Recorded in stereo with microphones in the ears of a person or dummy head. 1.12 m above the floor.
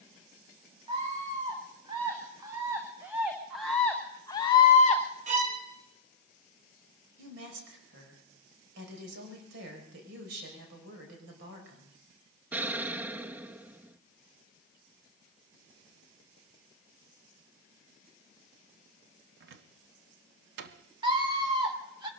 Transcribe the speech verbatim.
You mask her, and it is only fair that you should have a word in the bargain.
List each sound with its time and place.
0.9 s a scream: 35° right (ahead or behind), 2.5 m; by 5.0 s 45° left (ahead or behind), 1.1 m
5.3 s a violin: 40° right (ahead or behind), 1.5 m
7.2 s a woman speaking: 65° right (ahead or behind), 4.5 m
12.5 s an explosion: 10° right (ahead or behind), 0.6 m
19.4 s a cupboard door: 70° right (ahead or behind), 1.0 m
21.0 s a scream: 25° right (ahead or behind), 3 m